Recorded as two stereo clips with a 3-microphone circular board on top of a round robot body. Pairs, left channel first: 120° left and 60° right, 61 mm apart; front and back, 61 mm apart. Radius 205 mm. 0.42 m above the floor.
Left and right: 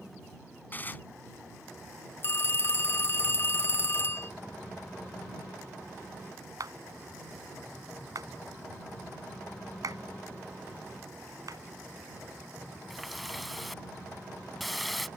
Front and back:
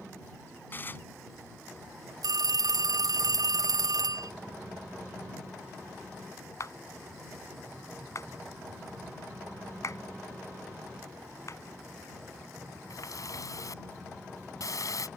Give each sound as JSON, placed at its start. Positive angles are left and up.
{"t": 0.7, "sound": "dishes clattering", "azimuth_deg": 60}
{"t": 2.2, "sound": "a phone ringing", "azimuth_deg": 170}
{"t": 6.6, "sound": "a clap", "azimuth_deg": -35}
{"t": 12.9, "sound": "a running tap", "azimuth_deg": 30}